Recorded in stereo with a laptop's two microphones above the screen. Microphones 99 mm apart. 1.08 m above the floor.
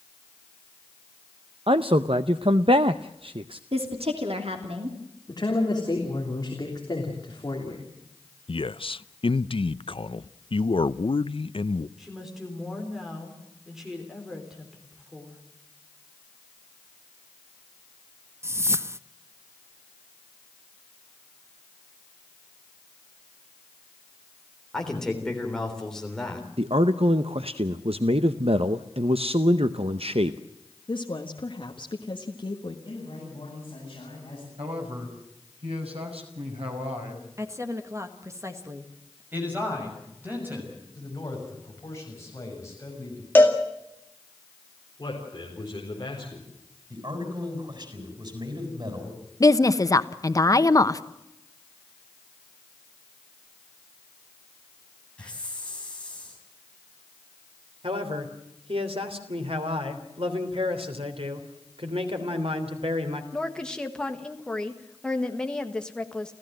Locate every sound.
1.7 s a man speaking: 65° right (ahead or behind), 0.6 m
3.7 s a woman speaking: 80° right, 2.5 m
5.3 s a man speaking: 45° left (ahead or behind), 3 m
8.5 s a man speaking: 65° left (ahead or behind), 0.6 m
12.0 s a woman speaking: 5° right (ahead or behind), 4 m
18.4 s a whoosh: 25° right (ahead or behind), 0.7 m
24.7 s a man speaking: 5° left (ahead or behind), 3.5 m
26.6 s a man speaking: 75° right (ahead or behind), 0.7 m
30.9 s a woman speaking: 55° left (ahead or behind), 1.4 m
32.9 s a man speaking: 50° left (ahead or behind), 10 m
34.6 s a man speaking: 80° right, 6 m
37.4 s a woman speaking: 30° right (ahead or behind), 1.7 m
39.3 s a man speaking: 20° right (ahead or behind), 6 m
41.0 s a man speaking: 30° left (ahead or behind), 7 m
43.4 s a cowbell: 20° left (ahead or behind), 2 m
45.0 s a man speaking: 40° left (ahead or behind), 4.5 m
46.9 s a man speaking: 50° right (ahead or behind), 7.5 m
49.4 s a woman speaking: 35° left (ahead or behind), 1.2 m
55.2 s a hiss: 10° left (ahead or behind), 5 m
57.8 s a man speaking: 70° right (ahead or behind), 3 m
63.3 s a woman speaking: 10° left (ahead or behind), 1.4 m